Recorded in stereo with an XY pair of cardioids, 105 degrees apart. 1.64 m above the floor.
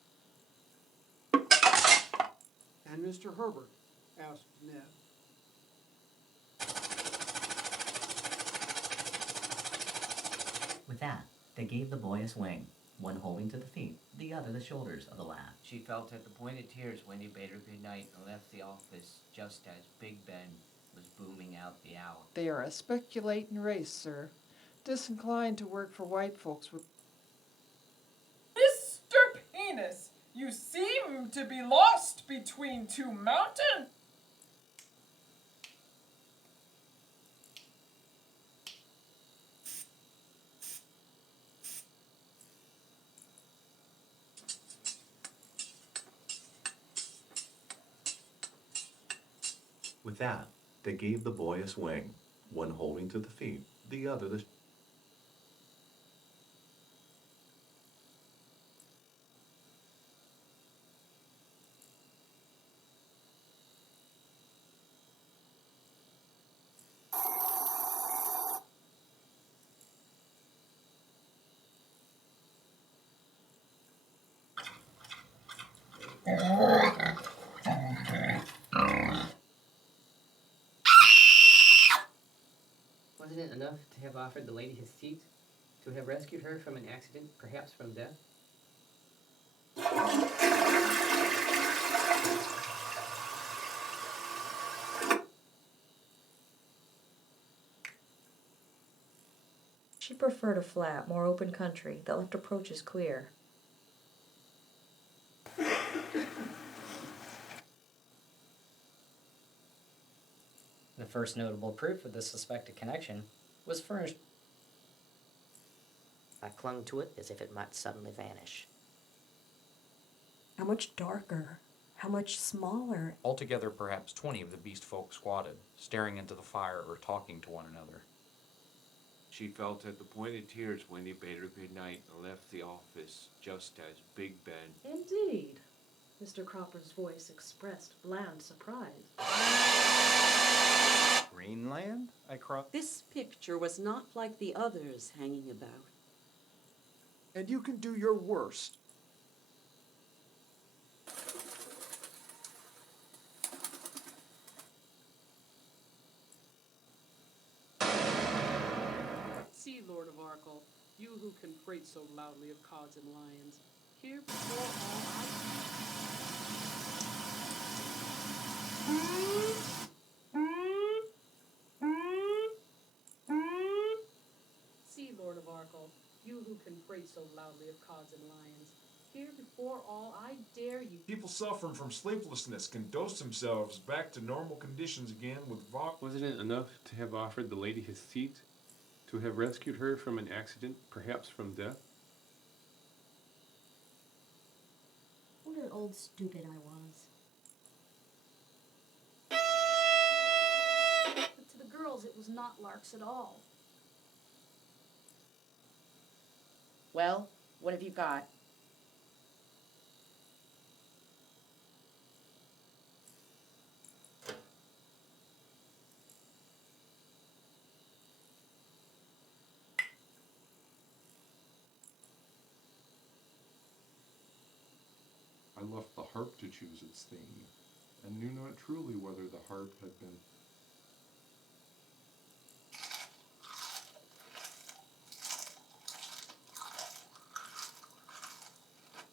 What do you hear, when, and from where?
1.3 s crumpling: 50° right, 0.7 m
2.9 s a man speaking: 55° right, 1.0 m
6.6 s typing on a keyboard: 45° right, 1.4 m
10.9 s a man speaking: 50° right, 1.5 m
15.6 s a man speaking: 50° right, 1.5 m
22.4 s a woman speaking: 40° left, 0.5 m
28.6 s a shout: 40° right, 1.2 m
34.8 s a finger snap: 20° right, 0.9 m
39.6 s a hiss: 60° right, 0.7 m
44.4 s scissors: 50° right, 0.7 m
50.0 s a man speaking: 55° right, 1.2 m
67.1 s a hiss: 45° right, 0.6 m
74.6 s chewing: 35° right, 1.6 m
80.8 s a scream: 55° right, 0.6 m
83.2 s a man speaking: 55° right, 1.1 m
89.8 s a toilet flushing: 50° right, 1.2 m
97.8 s a finger snap: 55° right, 1.3 m
100.0 s a woman speaking: 35° right, 0.9 m
105.5 s a cough: 45° left, 0.5 m
111.0 s a man speaking: 30° right, 0.9 m
116.4 s a man speaking: 35° right, 0.6 m
120.6 s a woman speaking: 65° left, 0.6 m
123.2 s a man speaking: 70° left, 0.6 m
129.3 s a man speaking: 55° right, 0.8 m
134.8 s a woman speaking: 45° right, 0.9 m
139.2 s a hair dryer: 40° right, 1.0 m
141.3 s a man speaking: straight ahead, 0.6 m
142.7 s a woman speaking: 45° right, 0.8 m
147.3 s a woman speaking: 50° right, 0.6 m
151.1 s a bird: 65° right, 0.6 m
157.8 s an explosion: 55° right, 1.5 m
159.5 s a woman speaking: 45° right, 0.8 m
164.3 s frying: 50° right, 1.2 m
168.9 s an alarm: 35° right, 1.1 m
174.8 s a woman speaking: 60° right, 1.3 m
181.1 s a man speaking: 35° right, 1.5 m
186.0 s a man speaking: 55° right, 0.6 m
195.4 s a woman speaking: 40° right, 1.6 m
199.3 s a violin: 55° right, 0.7 m
201.4 s a woman speaking: 55° right, 1.0 m
206.9 s a woman speaking: 70° right, 0.7 m
214.2 s a microwave: 35° right, 0.8 m
219.8 s tapping: 40° right, 0.8 m
225.6 s a man speaking: 35° right, 1.3 m
232.7 s chewing: 40° right, 1.2 m